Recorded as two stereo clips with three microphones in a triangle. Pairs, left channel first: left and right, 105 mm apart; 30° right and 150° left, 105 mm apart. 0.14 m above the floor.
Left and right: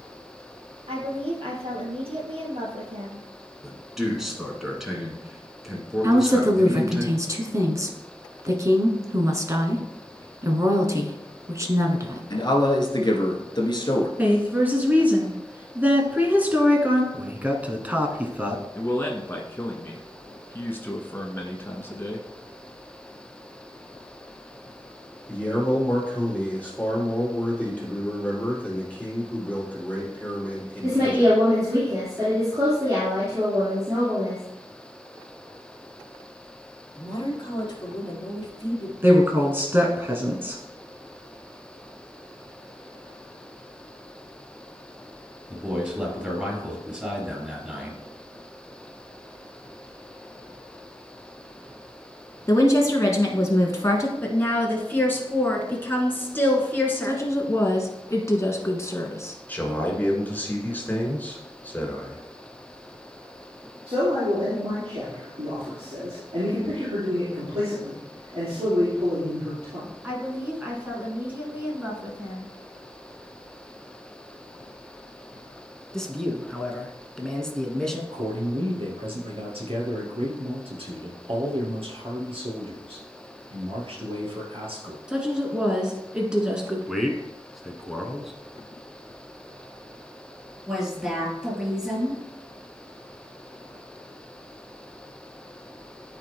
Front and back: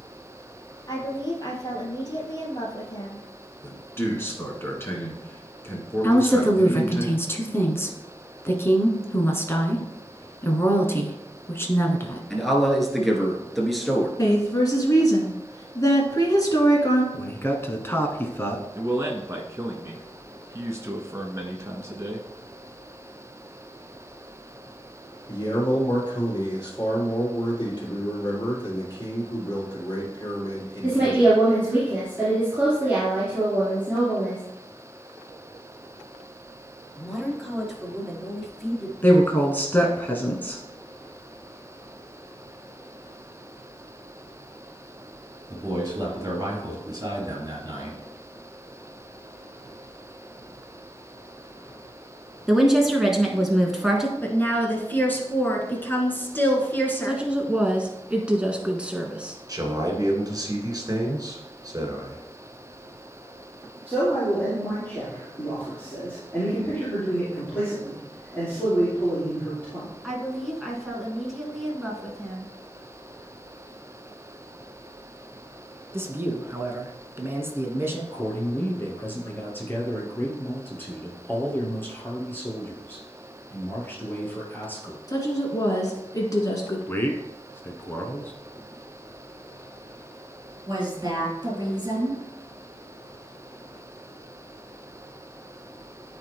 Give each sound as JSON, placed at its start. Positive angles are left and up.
{"t": 0.9, "sound": "a woman speaking", "azimuth_deg": -80, "distance_m": 2.5}
{"t": 3.6, "sound": "a man speaking", "azimuth_deg": -10, "distance_m": 1.8}
{"t": 6.0, "sound": "a woman speaking", "azimuth_deg": -75, "distance_m": 1.2}
{"t": 12.3, "sound": "a man speaking", "azimuth_deg": 60, "distance_m": 1.6}
{"t": 14.2, "sound": "a woman speaking", "azimuth_deg": -25, "distance_m": 1.9}
{"t": 17.1, "sound": "a man speaking", "azimuth_deg": -45, "distance_m": 1.1}
{"t": 18.8, "sound": "a man speaking", "azimuth_deg": 135, "distance_m": 1.1}
{"t": 25.3, "sound": "a man speaking", "azimuth_deg": 15, "distance_m": 4.0}
{"t": 30.8, "sound": "a woman speaking", "azimuth_deg": -140, "distance_m": 3.5}
{"t": 37.0, "sound": "a woman speaking", "azimuth_deg": 60, "distance_m": 2.5}
{"t": 39.0, "sound": "a woman speaking", "azimuth_deg": -70, "distance_m": 1.2}
{"t": 45.5, "sound": "a man speaking", "azimuth_deg": -165, "distance_m": 3.0}
{"t": 52.5, "sound": "a woman speaking", "azimuth_deg": 70, "distance_m": 1.2}
{"t": 54.2, "sound": "a woman speaking", "azimuth_deg": 30, "distance_m": 1.8}
{"t": 57.0, "sound": "a woman speaking", "azimuth_deg": 85, "distance_m": 1.2}
{"t": 59.5, "sound": "a man speaking", "azimuth_deg": 150, "distance_m": 1.9}
{"t": 63.9, "sound": "a man speaking", "azimuth_deg": -105, "distance_m": 4.0}
{"t": 70.0, "sound": "a woman speaking", "azimuth_deg": -125, "distance_m": 1.6}
{"t": 75.9, "sound": "a man speaking", "azimuth_deg": 165, "distance_m": 1.2}
{"t": 78.1, "sound": "a man speaking", "azimuth_deg": -100, "distance_m": 2.5}
{"t": 85.1, "sound": "a woman speaking", "azimuth_deg": -15, "distance_m": 1.8}
{"t": 86.9, "sound": "a man speaking", "azimuth_deg": -5, "distance_m": 1.1}
{"t": 90.7, "sound": "a woman speaking", "azimuth_deg": -170, "distance_m": 3.0}